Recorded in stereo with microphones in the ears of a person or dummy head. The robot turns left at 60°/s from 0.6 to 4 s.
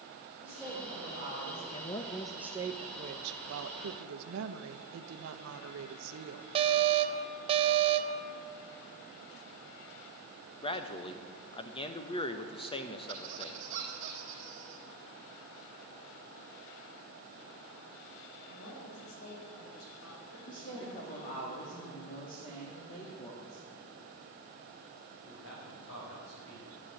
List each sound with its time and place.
0.4 s a woman speaking: straight ahead, 5 m; by 1.6 s 65° right, 5 m
1.7 s a woman speaking: 40° left, 0.8 m; by 6.5 s 100° right, 0.8 m
6.5 s an alarm: 25° right (ahead or behind), 0.8 m
10.6 s a man speaking: 25° left (ahead or behind), 1.1 m
13.1 s a squeak: 40° right (ahead or behind), 3 m
18.5 s a woman speaking: 75° left (ahead or behind), 4.5 m
20.5 s a woman speaking: 40° left (ahead or behind), 2 m
25.2 s a man speaking: 70° left (ahead or behind), 5.5 m